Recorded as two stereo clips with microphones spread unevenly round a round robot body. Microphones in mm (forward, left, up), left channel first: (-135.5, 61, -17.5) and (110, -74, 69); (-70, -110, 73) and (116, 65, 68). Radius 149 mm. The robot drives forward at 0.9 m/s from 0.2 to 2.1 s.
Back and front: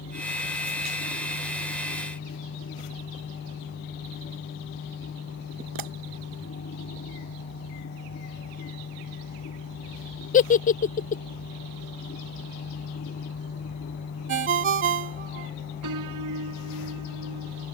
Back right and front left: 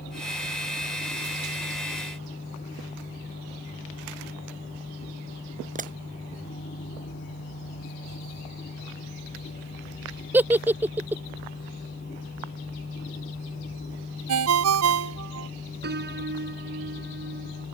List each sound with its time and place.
5.8 s a pop: 15° right
10.3 s a giggle: 125° left
14.3 s a ringtone: 20° left
15.8 s a piano: 5° right